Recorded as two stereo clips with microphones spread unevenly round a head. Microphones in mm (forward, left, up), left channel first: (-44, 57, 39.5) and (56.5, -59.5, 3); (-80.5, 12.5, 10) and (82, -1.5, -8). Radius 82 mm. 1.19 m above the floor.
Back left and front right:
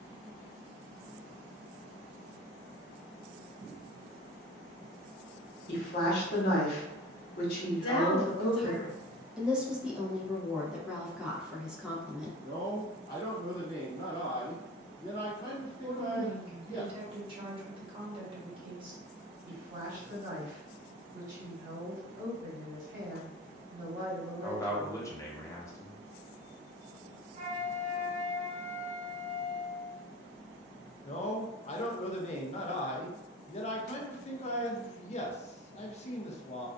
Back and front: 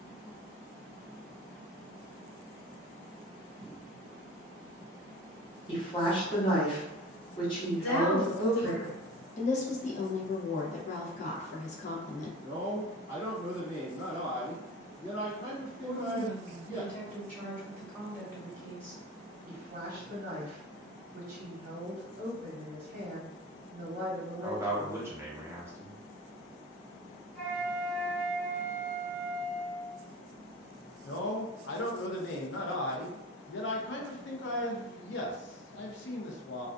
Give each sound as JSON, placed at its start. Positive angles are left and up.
{"t": 5.7, "sound": "a woman speaking", "azimuth_deg": 110, "distance_m": 1.1}
{"t": 7.7, "sound": "a woman speaking", "azimuth_deg": -170, "distance_m": 1.2}
{"t": 9.4, "sound": "a woman speaking", "azimuth_deg": -135, "distance_m": 0.7}
{"t": 12.4, "sound": "a man speaking", "azimuth_deg": -165, "distance_m": 1.6}
{"t": 15.8, "sound": "a woman speaking", "azimuth_deg": -100, "distance_m": 1.3}
{"t": 19.5, "sound": "a woman speaking", "azimuth_deg": -40, "distance_m": 0.9}
{"t": 24.4, "sound": "a man speaking", "azimuth_deg": 55, "distance_m": 0.7}
{"t": 27.4, "sound": "a flute", "azimuth_deg": -90, "distance_m": 1.3}
{"t": 31.0, "sound": "a man speaking", "azimuth_deg": -175, "distance_m": 0.6}